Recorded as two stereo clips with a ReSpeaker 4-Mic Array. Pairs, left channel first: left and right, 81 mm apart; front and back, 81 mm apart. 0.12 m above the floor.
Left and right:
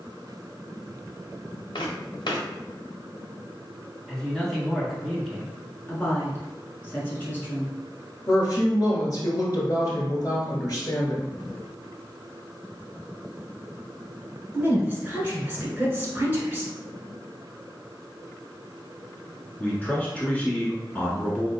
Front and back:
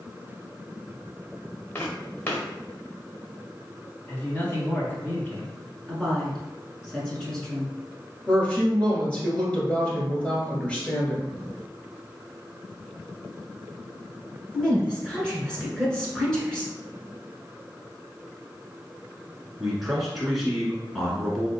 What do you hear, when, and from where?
1.8 s footsteps: 65° left, 1.5 m
4.1 s a man speaking: 10° left, 1.2 m
5.9 s a woman speaking: 70° left, 1.4 m
8.3 s a woman speaking: 70° left, 1.6 m
14.5 s a woman speaking: 70° right, 1.5 m
19.6 s a man speaking: 90° left, 1.2 m